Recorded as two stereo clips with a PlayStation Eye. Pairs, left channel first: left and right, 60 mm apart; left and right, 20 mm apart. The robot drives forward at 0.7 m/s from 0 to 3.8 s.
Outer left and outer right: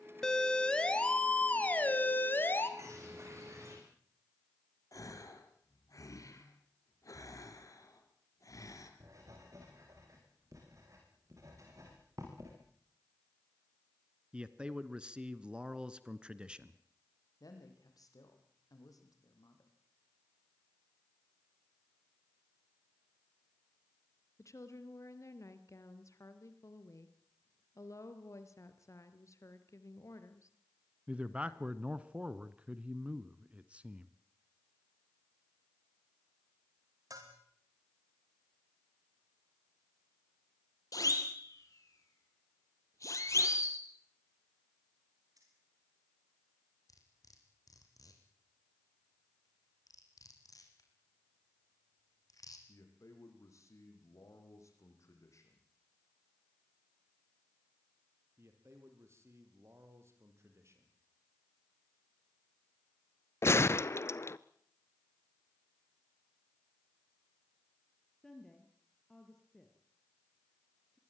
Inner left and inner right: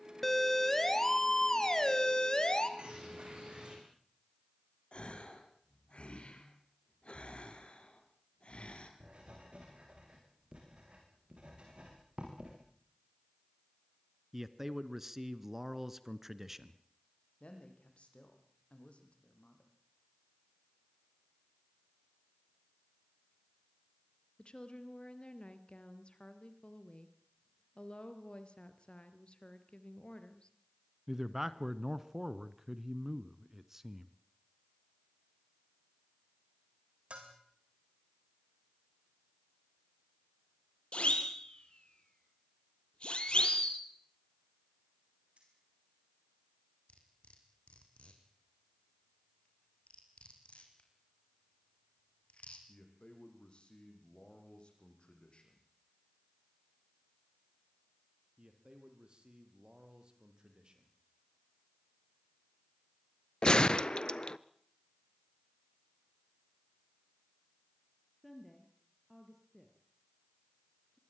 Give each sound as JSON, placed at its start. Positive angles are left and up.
{"t": 0.2, "sound": "a siren", "side_deg": 10, "distance_m": 2.0}
{"t": 2.8, "sound": "a bird", "side_deg": -55, "distance_m": 8.5}
{"t": 4.9, "sound": "a gasp", "side_deg": 65, "distance_m": 4.0}
{"t": 9.0, "sound": "writing", "side_deg": -65, "distance_m": 9.0}
{"t": 14.3, "sound": "a man speaking", "side_deg": -20, "distance_m": 1.4}
{"t": 17.4, "sound": "a woman speaking", "side_deg": 80, "distance_m": 7.0}
{"t": 24.4, "sound": "a woman speaking", "side_deg": 55, "distance_m": 3.0}
{"t": 31.1, "sound": "a man speaking", "side_deg": -20, "distance_m": 1.2}
{"t": 37.1, "sound": "a bell", "side_deg": -70, "distance_m": 4.5}
{"t": 40.9, "sound": "a siren", "side_deg": 70, "distance_m": 4.5}
{"t": 45.4, "sound": "keys jangling", "side_deg": -75, "distance_m": 7.0}
{"t": 46.9, "sound": "cutlery clinking", "side_deg": 80, "distance_m": 5.0}
{"t": 52.7, "sound": "a man speaking", "side_deg": 55, "distance_m": 7.0}
{"t": 58.4, "sound": "a man speaking", "side_deg": -50, "distance_m": 5.0}
{"t": 63.4, "sound": "a gunshot", "side_deg": 45, "distance_m": 0.8}
{"t": 68.2, "sound": "a woman speaking", "side_deg": 5, "distance_m": 3.0}